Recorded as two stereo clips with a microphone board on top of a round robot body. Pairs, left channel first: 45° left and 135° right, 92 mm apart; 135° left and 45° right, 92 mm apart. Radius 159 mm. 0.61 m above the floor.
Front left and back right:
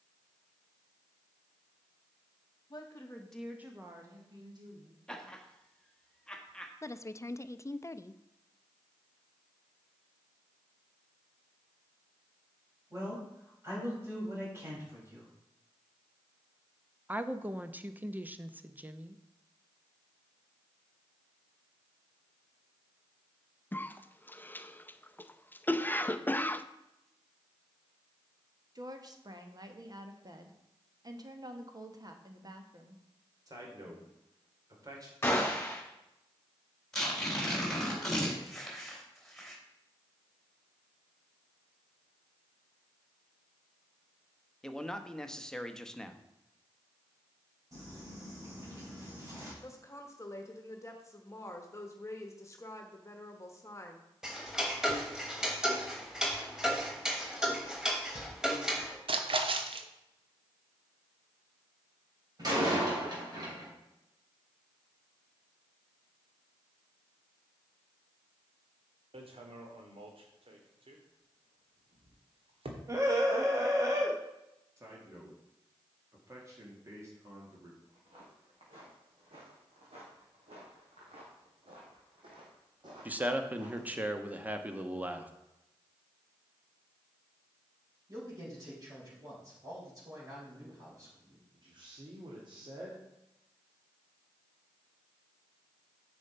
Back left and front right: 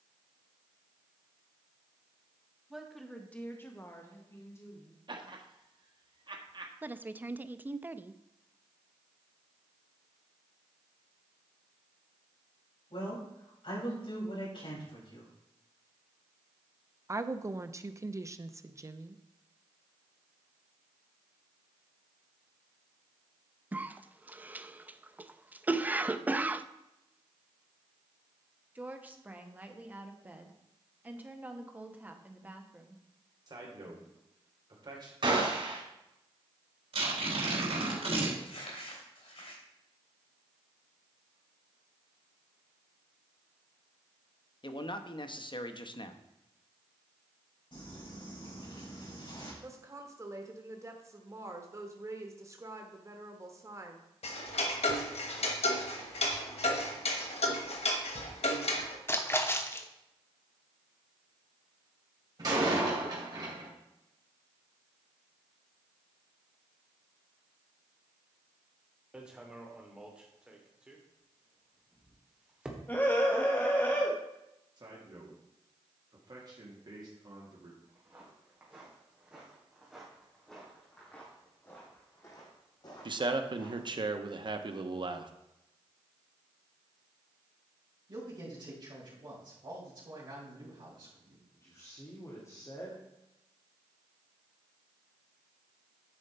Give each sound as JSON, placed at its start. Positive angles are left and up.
{"t": 2.7, "sound": "a woman speaking", "azimuth_deg": 35, "distance_m": 1.4}
{"t": 5.1, "sound": "laughter", "azimuth_deg": -35, "distance_m": 1.6}
{"t": 6.8, "sound": "a woman speaking", "azimuth_deg": 15, "distance_m": 0.6}
{"t": 12.9, "sound": "a man speaking", "azimuth_deg": 160, "distance_m": 5.5}
{"t": 17.1, "sound": "a woman speaking", "azimuth_deg": -75, "distance_m": 0.8}
{"t": 23.7, "sound": "a cough", "azimuth_deg": 5, "distance_m": 0.7}
{"t": 28.8, "sound": "a woman speaking", "azimuth_deg": -110, "distance_m": 1.4}
{"t": 33.5, "sound": "a man speaking", "azimuth_deg": -85, "distance_m": 3.0}
{"t": 35.2, "sound": "a gunshot", "azimuth_deg": -25, "distance_m": 2.5}
{"t": 36.9, "sound": "tearing paper", "azimuth_deg": -40, "distance_m": 3.0}
{"t": 38.4, "sound": "crumpling", "azimuth_deg": 130, "distance_m": 3.0}
{"t": 44.6, "sound": "a man speaking", "azimuth_deg": 125, "distance_m": 1.0}
{"t": 47.7, "sound": "crumpling", "azimuth_deg": 170, "distance_m": 5.0}
{"t": 49.6, "sound": "a woman speaking", "azimuth_deg": 0, "distance_m": 1.3}
{"t": 54.2, "sound": "ticking", "azimuth_deg": 140, "distance_m": 1.0}
{"t": 59.1, "sound": "a splash", "azimuth_deg": -160, "distance_m": 0.8}
{"t": 62.4, "sound": "a door slam", "azimuth_deg": -90, "distance_m": 3.0}
{"t": 69.1, "sound": "hammering", "azimuth_deg": -125, "distance_m": 1.6}
{"t": 72.9, "sound": "a scream", "azimuth_deg": -165, "distance_m": 1.4}
{"t": 74.8, "sound": "a man speaking", "azimuth_deg": -85, "distance_m": 1.9}
{"t": 77.8, "sound": "footsteps", "azimuth_deg": -110, "distance_m": 4.0}
{"t": 83.0, "sound": "a man speaking", "azimuth_deg": -65, "distance_m": 1.1}
{"t": 88.1, "sound": "a man speaking", "azimuth_deg": -90, "distance_m": 4.0}
{"t": 91.5, "sound": "a man speaking", "azimuth_deg": -165, "distance_m": 2.0}